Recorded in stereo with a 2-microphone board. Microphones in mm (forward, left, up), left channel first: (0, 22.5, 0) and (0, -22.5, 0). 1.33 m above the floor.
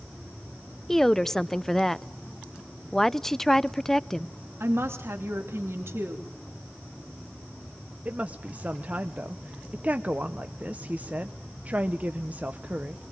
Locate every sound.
0.9 s a woman speaking: 10° left (ahead or behind), 0.5 m
4.6 s a woman speaking: 75° right (ahead or behind), 3 m
8.1 s a woman speaking: 35° right (ahead or behind), 0.7 m